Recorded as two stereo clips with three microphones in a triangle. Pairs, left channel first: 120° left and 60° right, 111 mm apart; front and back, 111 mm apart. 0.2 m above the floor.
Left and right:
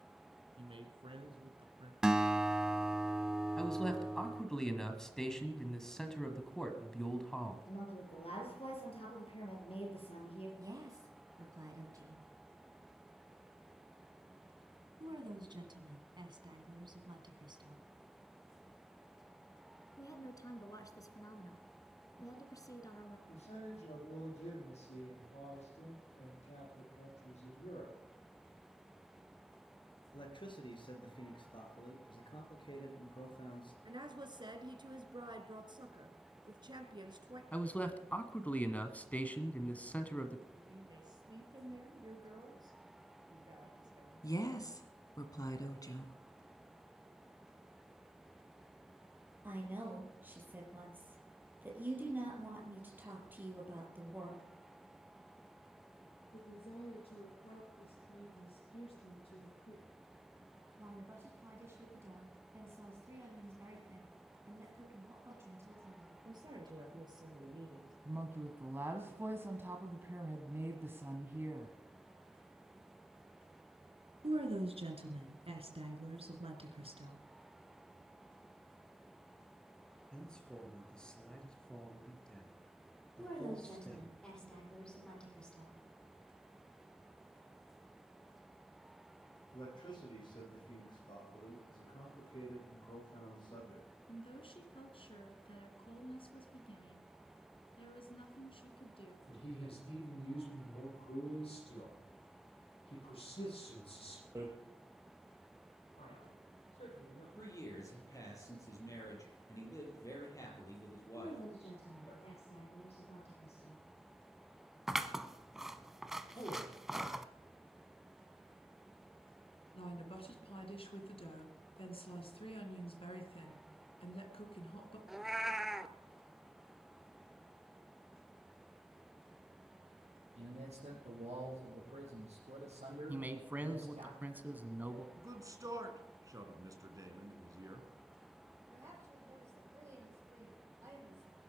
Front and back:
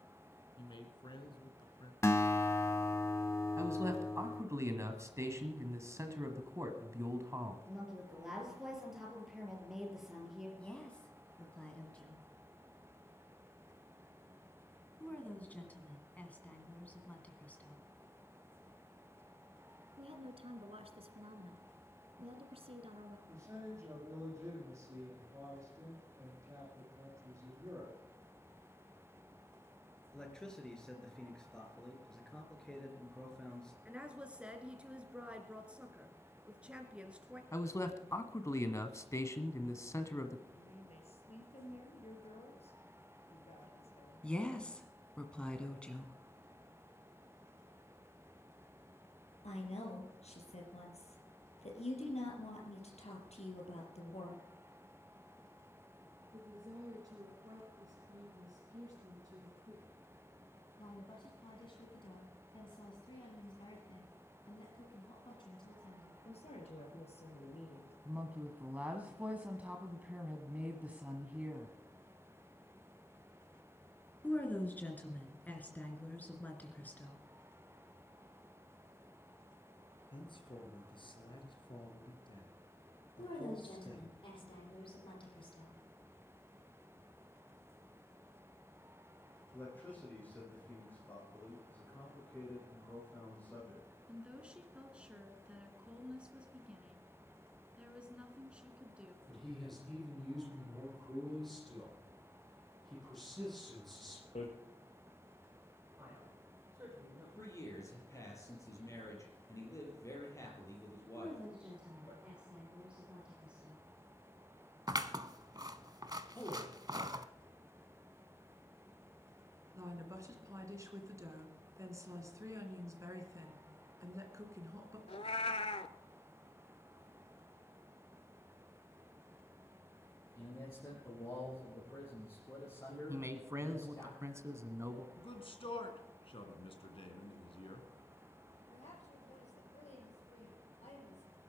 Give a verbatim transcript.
He made friends with the prince. I was left awkwardly enough stationed in the center of the court of the old hall. The monkey with the loudest voice on top of the pyramid made the sound here. Yes, replied Oji. Who are those gentlemen? Asked Agnes of Monte Cristo. We had no time to watch this phenomenon. We had to proceed on our own. Percentage of illegitimacy in Protestant and Catholic countries of Europe. Electricity, said the Phoenix thoughtfully, is a complicated and profound... And as was said, he to his bride brought succor, with champions twenty... I was left awkwardly enough stationed in the center of the... You may sleep in there, your girls? Yes, replied Ojo. I know, she said once, that you do not want me to talk to you about the war. It was only to report this Miss Houston to the court. When the budget party should be done, and so as three onions married him, and that took him hot butter until time. I'm sorry to let this son leave. The monkey with the loudest voice on top of the pyramid made the sun hear. Who are those gentlemen? Asked Danglars of Monte Cristo. Henceforward, the slightest fall of death. Who are those gentlemen? Asked Danglars of Monte Cristo. Electricity, said the Phoenix thoughtfully, is a complicated and profound subject. And though she felt sure that a coldness was beginning, there was nothing she could do. But he has even used me more cruelly still. He persists in suspicion. For years have passed since his marriage, and he lived very happily with his wife. Who are those gentlemen? Asked Danglars of Monte Cristo. Line a buttered pie dish with the dough, then slice three onions very thin, and let cook in hot butter. In an instant, the walls of the prison split asunder. He made friends with the princes and nobles. Good start, shouted Mister Damon in his ear. Perhaps we'll lose the brilliant spirit of Ivan's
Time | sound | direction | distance
0.6 | a man speaking | 35° right | 2 m
2.0 | a guitar | 15° left | 0.5 m
3.6 | a man speaking | 160° right | 1.5 m
7.7 | a woman speaking | 95° left | 5 m
10.6 | a woman speaking | 70° right | 1.6 m
15.0 | a woman speaking | 70° right | 2 m
20.0 | a woman speaking | 175° left | 2.0 m
23.3 | a man speaking | 115° left | 8 m
30.1 | a man speaking | 85° left | 3 m
33.9 | a woman speaking | 100° right | 2 m
37.5 | a man speaking | 50° left | 1.3 m
40.5 | a woman speaking | 10° right | 4 m
44.2 | a woman speaking | 80° left | 1.4 m
49.4 | a woman speaking | 10° left | 4.5 m
56.3 | a woman speaking | 125° left | 3.5 m
60.8 | a woman speaking | straight ahead | 2 m
66.2 | a woman speaking | 15° right | 5 m
68.0 | a woman speaking | 115° right | 1.2 m
74.2 | a woman speaking | 75° right | 2.5 m
80.1 | a man speaking | 40° left | 3.5 m
83.2 | a woman speaking | 40° left | 8.5 m
89.5 | a man speaking | 75° left | 9.5 m
94.1 | a woman speaking | 100° left | 2.5 m
99.3 | a man speaking | 90° left | 10 m
104.3 | hammering | 5° left | 3.5 m
106.0 | a man speaking | 110° left | 10 m
107.4 | a man speaking | 60° left | 6 m
111.1 | a woman speaking | 100° left | 9 m
114.9 | scissors | 145° right | 0.8 m
116.3 | a man speaking | 70° left | 4.5 m
119.7 | a woman speaking | 125° left | 2.5 m
125.1 | a cat meowing | 25° left | 0.6 m
130.4 | a man speaking | 55° right | 4.5 m
133.1 | a man speaking | 125° right | 1.5 m
135.2 | a man speaking | 10° right | 2.5 m
138.7 | a woman speaking | 5° left | 6 m